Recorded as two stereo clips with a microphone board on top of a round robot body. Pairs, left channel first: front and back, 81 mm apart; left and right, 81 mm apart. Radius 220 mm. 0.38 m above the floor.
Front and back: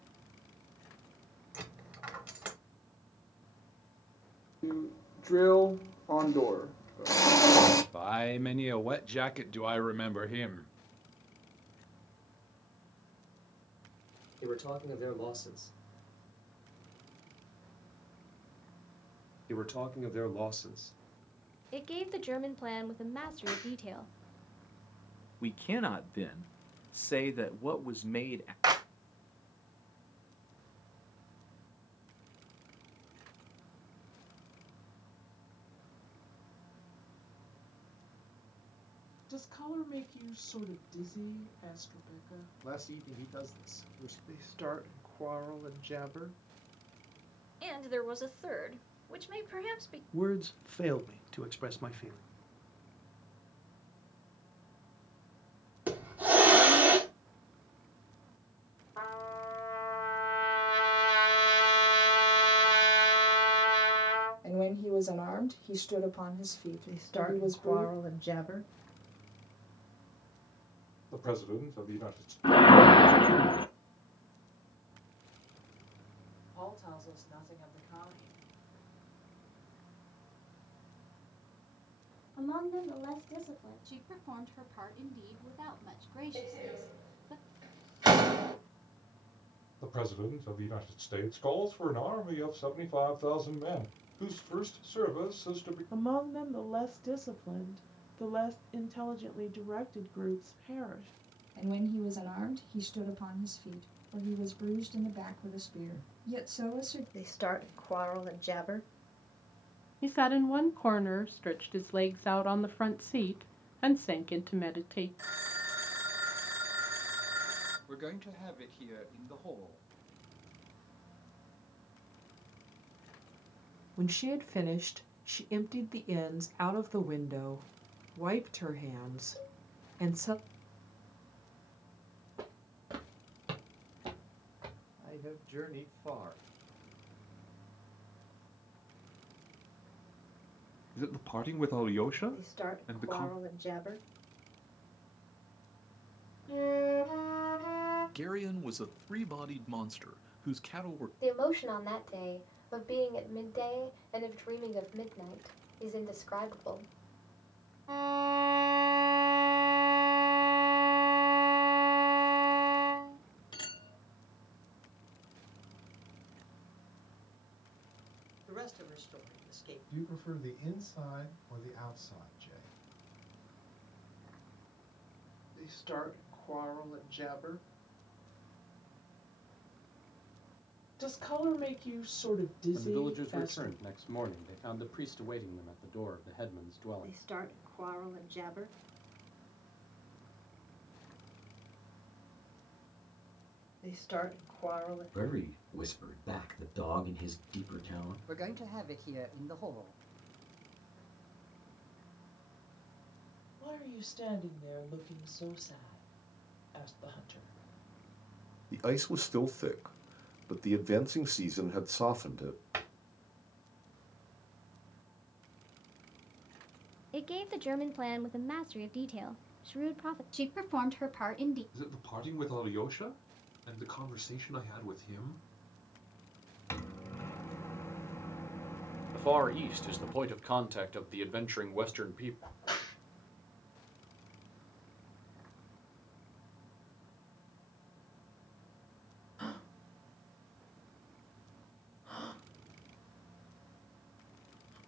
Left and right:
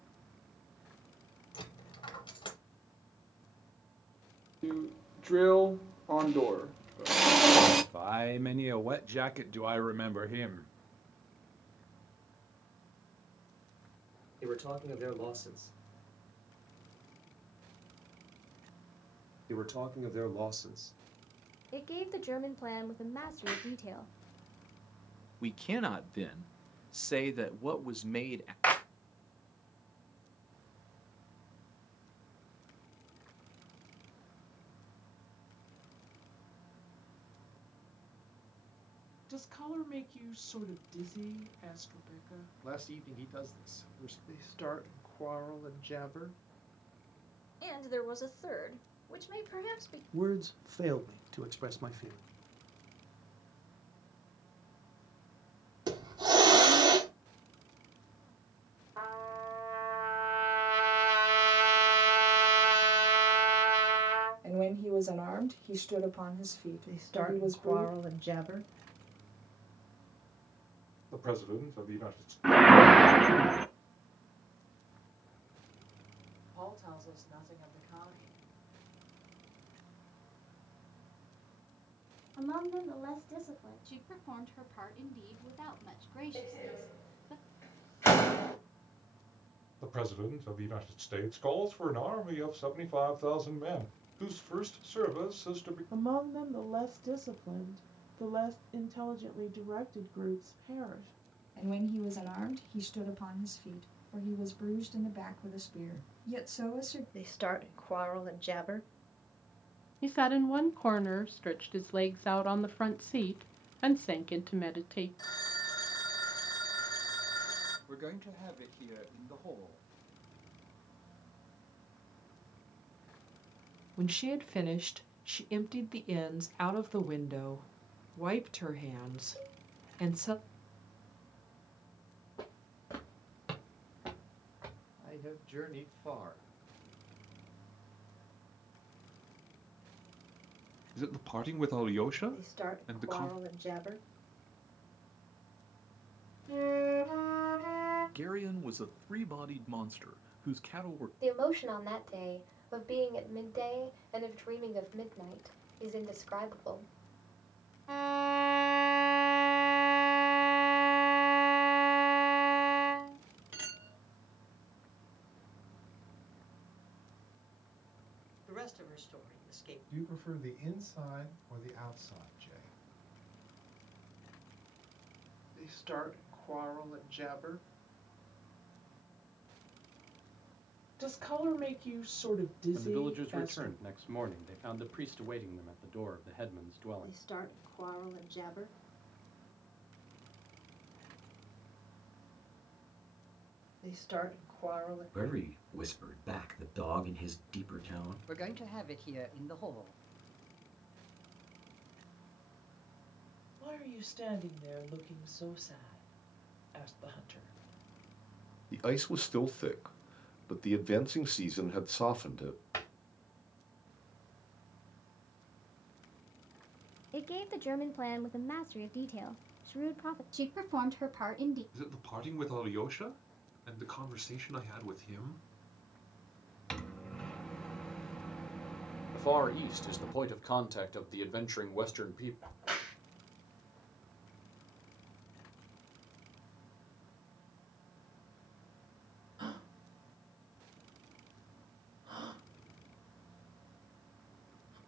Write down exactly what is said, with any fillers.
You drill on door. By many a wet jacket do I remember him. They were talking of their losses. They were talking of their losses. It gave the German plan with a mastery of detail. We cannot, then, say that what was made... Does color make you sort of dizzy? Asked Rebecca. Last evening he does this. First they start and quarrel and jabber. And there was a third, which may perhaps be... Words failed me to express my feeling. And when he was unarmed, he stood upon his feet. They start and quarrel and jabber. The President of the United States. Paul tells us nothing of the kind. Among them, the less disciplined. She performed her part indeed without much graciousness. But the President of the United States calls for an army of seventy-five thousand men, whose first service is to be... Among them, the less disciplined, the less intelligently directed groups perished. And when he was unarmed, he stood upon his feet, for he was bruised in the back with a spear. Yet so as to... They start and quarrel and jabber. He sat in one corner, stretched his legs out on the front seat, and sank into meditation. We're going to have it here in the hall. When she had finished, she emptied the ends out of the window, wiped her hands, and so... I have journeyed far. Is it the parting with Alyosha? They start and quarrel and jabber. Geryon was a three-bodied monster whose cattle were... The emotion on that day of being at midday and of dreaming of midnight is indescribable. The rest of her story escaped. Do you prefer the inside or the outside, Jay? They start and quarrel and jabber. Does color make you sort of dizzy? When the villagers returned next morning, they found the priest awaiting them at the door of the headman's dwelling. They start and quarrel and jabber. They start and quarrel and... Prairie whispered back the dog in his deeper tone. We're going to have it here in the hall. Why are you standing there looking so sad? Asked the hunter. The ice was still thick, but the advancing season had softened it. It gave the German plan with a mastery of detail. Shrewd prophet. She performed her part indeed. Is it the parting with Alyosha? And the conversation I had with him? The Far East is the point of contact of the adventuring Western people.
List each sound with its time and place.
1.5 s a dropped coin: 110° left, 1.0 m
4.6 s a drill: 5° right, 1.0 m
7.9 s a man speaking: 70° right, 0.8 m
14.4 s a man speaking: 25° right, 2.5 m
19.5 s a man speaking: 70° right, 1.7 m
21.7 s a woman speaking: 75° left, 1.1 m
23.2 s a crack: 20° right, 1.9 m
25.4 s a man speaking: 20° left, 0.8 m
28.6 s a clap: 160° left, 1.0 m
39.3 s a woman speaking: 5° left, 1.9 m
42.6 s a man speaking: 20° left, 1.7 m
44.3 s a woman speaking: 140° left, 1.4 m
47.6 s a woman speaking: 105° left, 1.3 m
50.1 s a man speaking: 70° right, 1.0 m
55.9 s a hiss: 110° right, 1.3 m
59.0 s a trumpet: 30° right, 2.5 m
64.4 s a woman speaking: 40° right, 2.5 m
66.9 s a woman speaking: 40° right, 1.3 m
71.1 s a man speaking: 45° right, 2 m
72.4 s a whoosh: straight ahead, 0.6 m
76.5 s a woman speaking: 50° right, 3 m
82.4 s a woman speaking: 10° right, 2.5 m
83.8 s a woman speaking: 170° left, 1.9 m
86.3 s a door slam: 150° left, 1.7 m
89.8 s a man speaking: 5° right, 1.7 m
95.9 s a woman speaking: 90° right, 1.0 m
101.6 s a woman speaking: straight behind, 2.0 m
107.1 s a woman speaking: 25° left, 1.4 m
110.0 s a woman speaking: 40° left, 1.0 m
115.2 s a phone ringing: 125° left, 0.9 m
117.9 s a man speaking: 90° right, 1.6 m
124.0 s a woman speaking: 160° right, 1.3 m
129.3 s a cowbell: 10° right, 2 m
132.4 s footsteps: 130° left, 1.1 m; by 134.8 s 145° right, 1.4 m
135.0 s a man speaking: 160° right, 1.5 m
141.0 s a man speaking: 10° right, 0.9 m
142.3 s a woman speaking: 45° right, 2.5 m
146.5 s a flute: 30° right, 2 m
148.2 s a man speaking: 95° right, 0.9 m
151.2 s a woman speaking: 50° right, 3 m
157.9 s a violin: 170° right, 1.8 m
163.5 s a clink: 25° right, 2.5 m
168.5 s a man speaking: 170° right, 2.5 m
169.9 s a man speaking: 30° right, 3 m
175.6 s a woman speaking: 15° right, 2.5 m
181.0 s a woman speaking: 25° right, 2.5 m
182.7 s a man speaking: 20° right, 1.3 m
187.0 s a woman speaking: 125° left, 1.7 m
193.8 s a woman speaking: 55° right, 3 m
195.1 s a man speaking: 10° right, 2.5 m
198.3 s a man speaking: 165° left, 1.1 m
203.6 s a woman speaking: 20° right, 2.5 m
208.7 s a man speaking: 160° left, 1.3 m
212.7 s a cupboard door: 135° left, 2 m
217.1 s a woman speaking: 115° left, 0.8 m
220.3 s a woman speaking: 80° right, 1.7 m
221.7 s a man speaking: 5° right, 2.5 m
226.7 s a microwave: 15° left, 0.8 m
229.1 s a man speaking: 120° left, 1.2 m
232.4 s a crack: 15° right, 2.5 m
239.4 s a gasp: 75° right, 1.9 m